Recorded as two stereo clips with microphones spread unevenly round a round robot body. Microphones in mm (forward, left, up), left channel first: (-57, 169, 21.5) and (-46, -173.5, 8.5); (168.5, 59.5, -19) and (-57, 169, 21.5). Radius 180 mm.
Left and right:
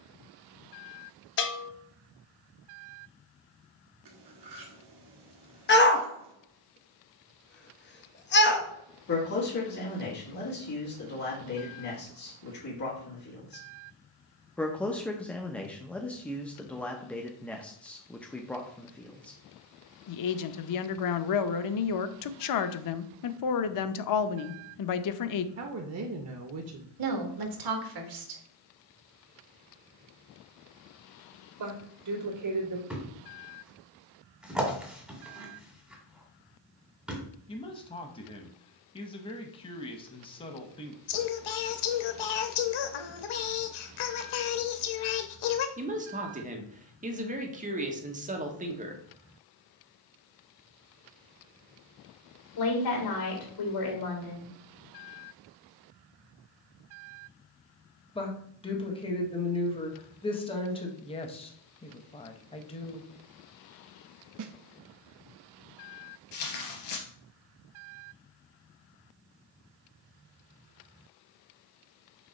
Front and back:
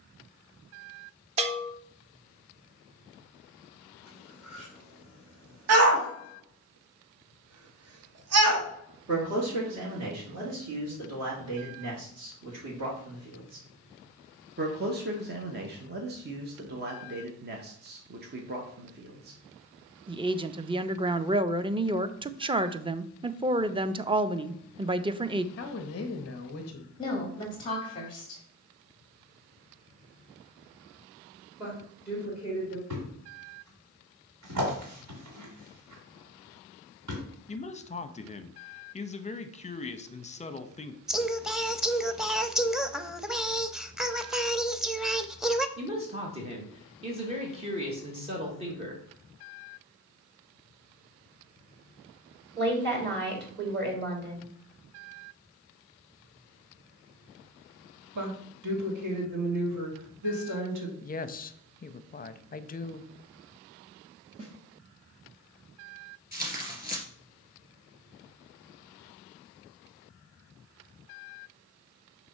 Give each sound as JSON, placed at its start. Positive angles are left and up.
{"t": 1.4, "sound": "a bell", "azimuth_deg": 95, "distance_m": 0.7}
{"t": 4.0, "sound": "cutlery clinking", "azimuth_deg": -115, "distance_m": 1.5}
{"t": 5.7, "sound": "a shout", "azimuth_deg": 145, "distance_m": 1.2}
{"t": 9.1, "sound": "a man speaking", "azimuth_deg": 135, "distance_m": 2.5}
{"t": 14.6, "sound": "a man speaking", "azimuth_deg": 180, "distance_m": 0.7}
{"t": 20.1, "sound": "a woman speaking", "azimuth_deg": 80, "distance_m": 0.6}
{"t": 25.6, "sound": "a woman speaking", "azimuth_deg": -55, "distance_m": 0.6}
{"t": 27.0, "sound": "a woman speaking", "azimuth_deg": -95, "distance_m": 1.5}
{"t": 31.6, "sound": "a woman speaking", "azimuth_deg": -120, "distance_m": 2.5}
{"t": 32.9, "sound": "a thud", "azimuth_deg": -175, "distance_m": 2.0}
{"t": 37.5, "sound": "a man speaking", "azimuth_deg": 20, "distance_m": 0.7}
{"t": 41.1, "sound": "singing", "azimuth_deg": 65, "distance_m": 0.8}
{"t": 45.8, "sound": "a man speaking", "azimuth_deg": -135, "distance_m": 1.1}
{"t": 52.6, "sound": "a woman speaking", "azimuth_deg": 105, "distance_m": 3.5}
{"t": 58.1, "sound": "a woman speaking", "azimuth_deg": 165, "distance_m": 1.7}
{"t": 61.0, "sound": "a woman speaking", "azimuth_deg": 20, "distance_m": 0.6}
{"t": 64.4, "sound": "a snare drum", "azimuth_deg": -130, "distance_m": 0.6}
{"t": 66.3, "sound": "tearing paper", "azimuth_deg": 80, "distance_m": 2.5}